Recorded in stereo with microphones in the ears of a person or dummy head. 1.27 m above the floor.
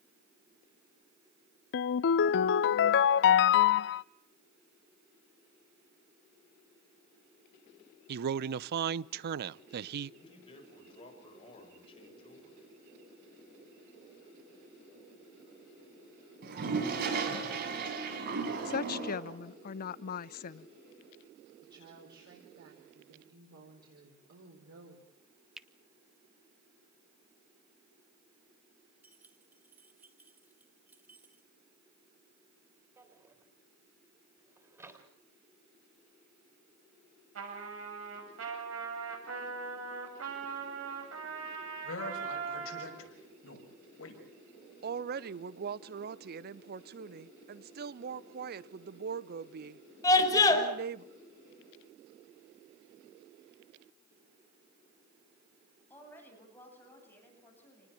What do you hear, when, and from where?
1.7 s a ringtone: 60° left (ahead or behind), 0.5 m
8.1 s a man speaking: 50° right (ahead or behind), 0.7 m
10.2 s a man speaking: 40° left (ahead or behind), 7 m
16.4 s a toilet flushing: 50° right (ahead or behind), 6 m
18.6 s a woman speaking: 45° left (ahead or behind), 0.6 m
21.6 s a woman speaking: 70° right (ahead or behind), 4.5 m
25.6 s a finger snap: centre (ahead or behind), 1.1 m
29.0 s keys jangling: 15° right (ahead or behind), 3 m
33.0 s a drawer: 25° right (ahead or behind), 3.5 m
37.4 s a trumpet: 85° right, 7 m
41.8 s a man speaking: 85° left, 6.5 m
44.8 s a woman speaking: 50° right (ahead or behind), 0.8 m
50.0 s a scream: 25° left (ahead or behind), 5.5 m
55.9 s a woman speaking: 20° left (ahead or behind), 9.5 m